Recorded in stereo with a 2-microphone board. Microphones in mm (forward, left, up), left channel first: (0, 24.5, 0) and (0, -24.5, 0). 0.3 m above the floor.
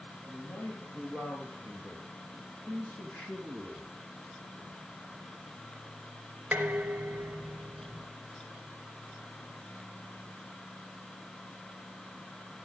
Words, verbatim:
You might arouse people. Piece of chivalry.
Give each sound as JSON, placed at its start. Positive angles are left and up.
{"t": 0.2, "sound": "a man speaking", "side_deg": 75, "distance_m": 6.5}
{"t": 6.5, "sound": "dishes clattering", "side_deg": -15, "distance_m": 2.5}